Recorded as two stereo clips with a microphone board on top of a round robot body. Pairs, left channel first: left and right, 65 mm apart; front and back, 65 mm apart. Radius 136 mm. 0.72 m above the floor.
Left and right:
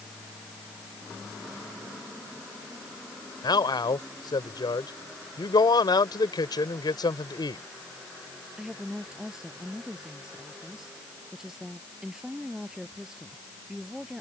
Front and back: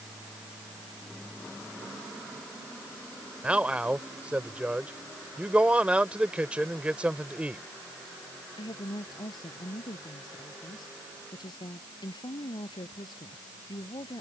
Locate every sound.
3.4 s a man speaking: 105° left
8.6 s a woman speaking: 5° right